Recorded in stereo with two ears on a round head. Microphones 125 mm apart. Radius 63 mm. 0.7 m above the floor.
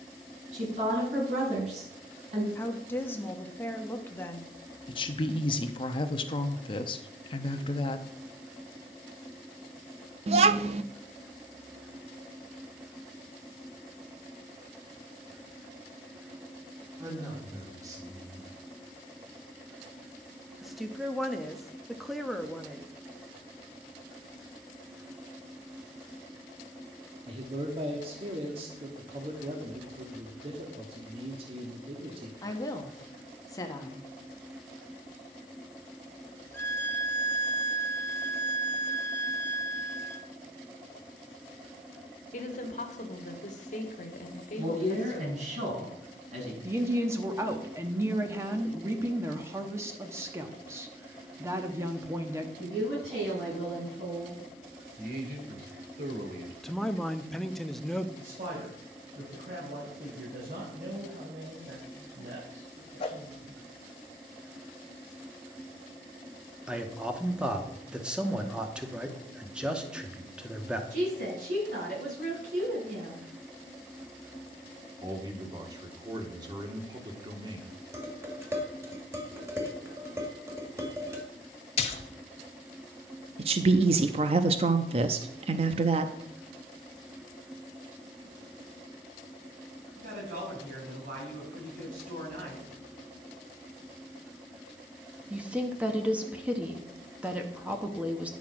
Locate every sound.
0.5 s a woman speaking: 60° right (ahead or behind), 6.5 m; by 2.5 s 50° right (ahead or behind), 5 m
2.5 s a woman speaking: 15° left (ahead or behind), 1.0 m
4.9 s a woman speaking: 35° left (ahead or behind), 0.8 m
10.3 s a child speaking: 45° right (ahead or behind), 0.5 m
17.0 s a man speaking: 25° right (ahead or behind), 2 m
20.6 s a woman speaking: centre (ahead or behind), 0.7 m
27.3 s a man speaking: 40° right (ahead or behind), 1.4 m
32.4 s a woman speaking: 25° left (ahead or behind), 1.1 m
36.5 s a violin: 20° left (ahead or behind), 1.1 m
42.3 s a woman speaking: 55° left (ahead or behind), 1.6 m
44.6 s a man speaking: 55° right (ahead or behind), 4.5 m
46.6 s a woman speaking: 20° right (ahead or behind), 0.9 m
52.6 s a woman speaking: 45° right (ahead or behind), 5 m
55.0 s a man speaking: 65° right (ahead or behind), 2.5 m
56.6 s a man speaking: 5° left (ahead or behind), 0.5 m
58.2 s a man speaking: 60° right (ahead or behind), 3 m
63.0 s a whoosh: 40° left (ahead or behind), 0.8 m
66.7 s a man speaking: 5° right (ahead or behind), 1.2 m
70.9 s a woman speaking: 60° right (ahead or behind), 5.5 m
75.0 s a man speaking: 30° right (ahead or behind), 1.6 m
77.9 s dishes clattering: 20° right (ahead or behind), 2 m
81.8 s a splash: 45° left (ahead or behind), 1.1 m
83.4 s a woman speaking: 40° right (ahead or behind), 0.6 m
90.0 s a man speaking: 65° right (ahead or behind), 5.5 m
95.3 s a woman speaking: 10° right (ahead or behind), 1.0 m